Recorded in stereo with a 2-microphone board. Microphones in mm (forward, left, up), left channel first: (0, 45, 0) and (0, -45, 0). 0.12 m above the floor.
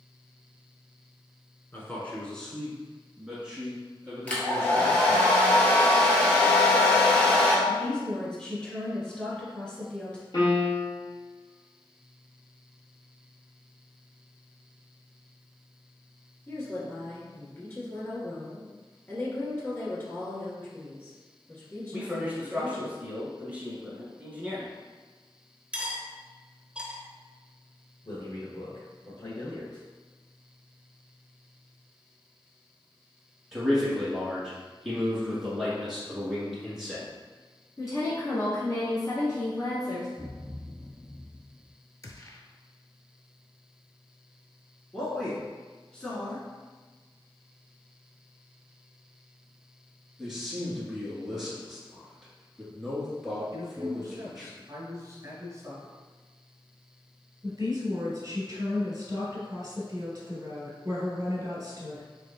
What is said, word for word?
I thought she was asleep, but she evidently was. At these words, she turned and stalked across the field. Years went by, and beeches were outgrown, and they grew till they were tall young trees, which reached... We furnished the structural steel, the machine equipment, the engineering. Will you read a book or play billiards? Terrifically large, he moved with the lightness of a winged insect. Lieutenant Colonel commanding seventeenth Lancers. What way, sir? They seem to be a listless lot, with no thought for the future. I was at his side. With these words, she turned and stalked across the field to the road, where her runabout stood.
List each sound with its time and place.
1.7 s a man speaking: 20° left (ahead or behind), 1.1 m; by 5.3 s 25° right (ahead or behind), 2.0 m
4.3 s a hair dryer: 15° left (ahead or behind), 1.1 m
7.7 s a woman speaking: 15° left (ahead or behind), 1.2 m
10.3 s a piano: 45° left (ahead or behind), 1.8 m
16.5 s a woman speaking: 25° left (ahead or behind), 1.7 m
21.9 s a man speaking: 15° right (ahead or behind), 1.2 m
25.7 s cutlery clinking: 15° right (ahead or behind), 0.7 m
28.0 s a man speaking: 50° left (ahead or behind), 1.5 m
33.5 s a man speaking: 5° right (ahead or behind), 1.5 m
37.8 s a woman speaking: 40° left (ahead or behind), 1.5 m
40.2 s a thud: 20° right (ahead or behind), 1.1 m
42.0 s a gunshot: 40° left (ahead or behind), 0.5 m
44.9 s a man speaking: 10° left (ahead or behind), 1.1 m
50.2 s a man speaking: centre (ahead or behind), 1.7 m
53.5 s a man speaking: 35° right (ahead or behind), 1.4 m
57.4 s a woman speaking: 45° right (ahead or behind), 1.6 m